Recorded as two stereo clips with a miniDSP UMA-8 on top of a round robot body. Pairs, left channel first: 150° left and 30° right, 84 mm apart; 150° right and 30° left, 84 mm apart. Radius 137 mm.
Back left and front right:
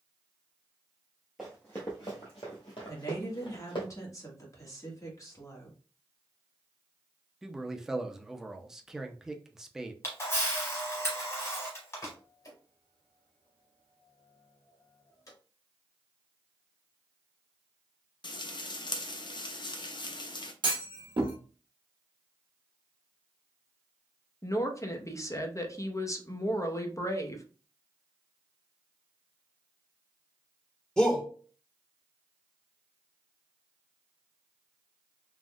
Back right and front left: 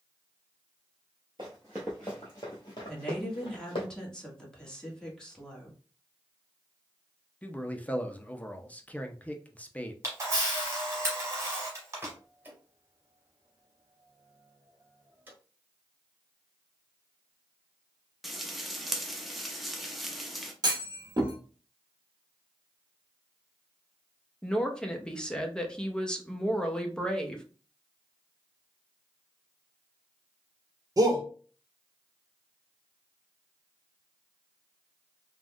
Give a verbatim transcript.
The native inhabitants of the Pacific Slope. Two burly fellows in overalls, carrying pick and spade. Nor can it be said that he was morally brave. Whoa!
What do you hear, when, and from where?
1.4 s running footsteps: 55° left, 0.6 m; by 3.9 s 175° right, 1.2 m
2.9 s a woman speaking: 135° left, 1.4 m
7.4 s a man speaking: 105° right, 0.7 m
10.0 s a camera shutter: 90° left, 1.1 m
12.0 s a pop: 100° left, 1.0 m
18.2 s frying: 120° left, 0.6 m
20.6 s a clunk: 10° right, 1.1 m
24.4 s a woman speaking: 135° left, 0.8 m
31.0 s a shout: 65° left, 1.0 m